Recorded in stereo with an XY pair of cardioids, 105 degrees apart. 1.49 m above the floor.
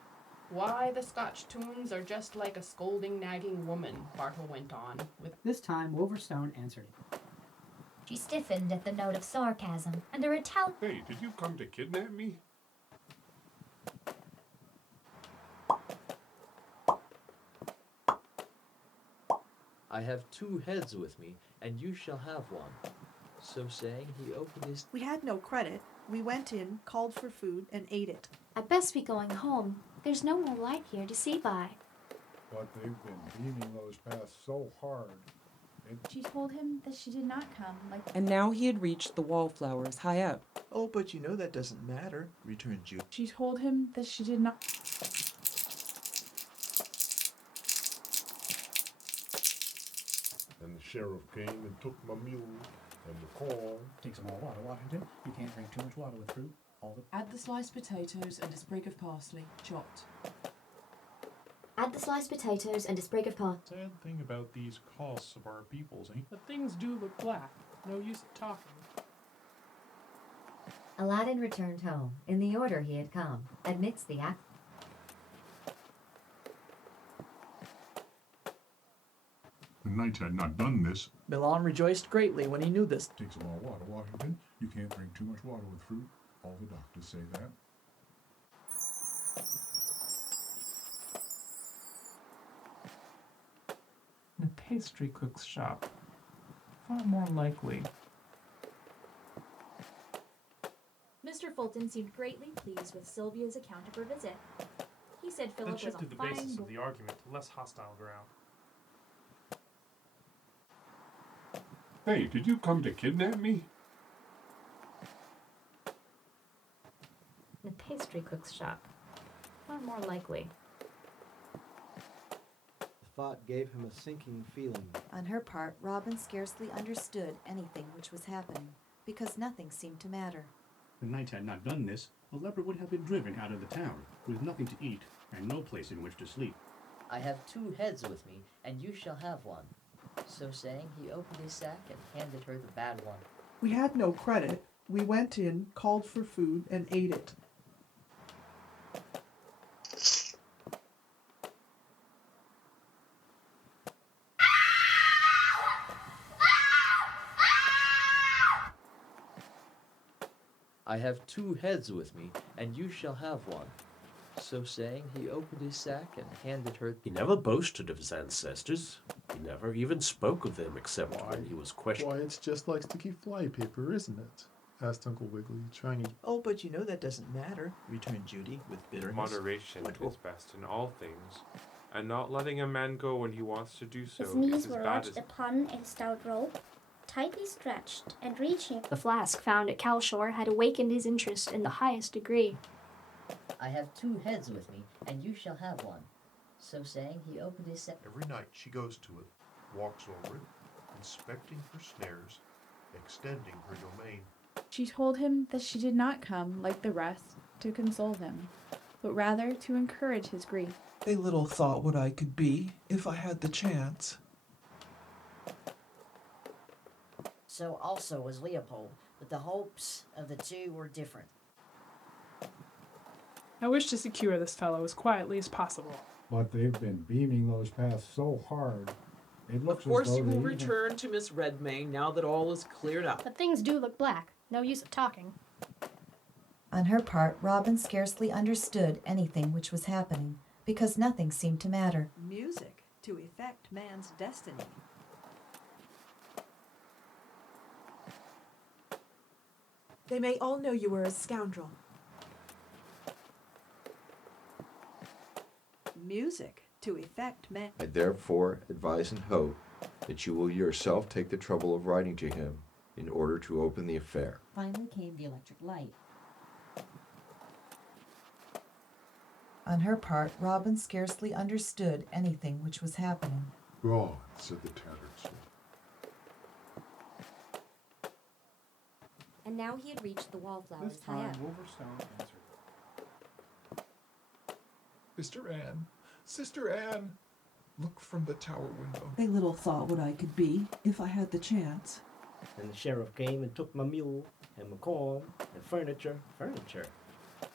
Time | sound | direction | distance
0.5 | a woman speaking | 10° right | 1.0 m
5.4 | a man speaking | 70° left | 1.2 m
8.1 | a woman speaking | 10° right | 1.0 m
10.8 | a man speaking | 50° right | 0.7 m
15.7 | a pop | 10° left | 0.8 m
19.9 | a man speaking | 35° left | 0.6 m
24.9 | a woman speaking | 50° right | 0.5 m
28.6 | a woman speaking | 65° left | 0.7 m
32.5 | a man speaking | 20° left | 0.8 m
36.1 | a woman speaking | 45° right | 0.8 m
38.1 | a woman speaking | 5° right | 0.5 m
40.7 | a man speaking | 35° right | 0.6 m
43.1 | a woman speaking | 40° right | 0.8 m
44.6 | crumpling | straight ahead | 1.0 m
50.6 | a man speaking | 10° right | 1.0 m
54.0 | a man speaking | 15° right | 1.1 m
57.1 | a woman speaking | 70° left | 1.1 m
61.8 | a woman speaking | 55° left | 0.8 m
63.7 | a man speaking | 15° left | 0.9 m
66.3 | a woman speaking | 20° left | 0.6 m
71.0 | a woman speaking | 55° left | 0.9 m
79.8 | a man speaking | 10° right | 1.2 m
81.3 | a man speaking | 65° right | 0.6 m
83.2 | a man speaking | 5° right | 1.1 m
88.7 | a chime | 65° right | 0.8 m
94.4 | a woman speaking | 40° left | 0.9 m
101.2 | a woman speaking | 40° right | 0.7 m
105.7 | a man speaking | 15° right | 1.1 m
112.1 | a man speaking | 50° right | 0.8 m
117.6 | a woman speaking | 5° right | 0.9 m
123.0 | a man speaking | 60° right | 0.6 m
125.1 | a woman speaking | 20° left | 0.7 m
131.0 | a man speaking | 70° left | 1.1 m
137.1 | a man speaking | 25° right | 0.9 m
143.6 | a woman speaking | 60° left | 0.5 m
149.8 | chewing | 15° right | 1.0 m
154.4 | a scream | 60° left | 1.0 m
160.9 | a man speaking | 20° left | 0.6 m
167.1 | a man speaking | 15° left | 0.7 m
171.1 | a man speaking | 40° left | 0.5 m
176.2 | a man speaking | 35° left | 0.7 m
179.1 | a man speaking | 5° left | 0.7 m
184.2 | a woman speaking | 30° right | 0.8 m
188.9 | a woman speaking | 5° left | 0.7 m
193.6 | a man speaking | 70° right | 0.8 m
198.0 | a man speaking | 5° left | 0.9 m
204.7 | a woman speaking | 15° right | 0.6 m
211.1 | a woman speaking | 15° left | 0.8 m
217.5 | a man speaking | straight ahead | 0.9 m
223.6 | a woman speaking | 25° left | 0.5 m
226.3 | a man speaking | 55° left | 1.0 m
229.7 | a woman speaking | 10° right | 0.8 m
233.2 | a woman speaking | 65° right | 0.5 m
236.7 | a woman speaking | 15° right | 1.0 m
242.2 | a woman speaking | 65° left | 0.7 m
250.1 | a woman speaking | 30° left | 0.7 m
255.9 | a woman speaking | 10° right | 0.7 m
257.8 | a man speaking | 20° left | 0.7 m
264.6 | a woman speaking | 65° left | 1.1 m
269.7 | a woman speaking | 10° right | 1.1 m
273.8 | a man speaking | 70° left | 0.6 m
279.4 | a woman speaking | 50° right | 0.6 m
280.8 | a man speaking | 45° right | 0.8 m
285.2 | a man speaking | 10° right | 0.9 m
289.2 | a woman speaking | 65° left | 1.1 m
292.6 | a man speaking | 25° left | 0.7 m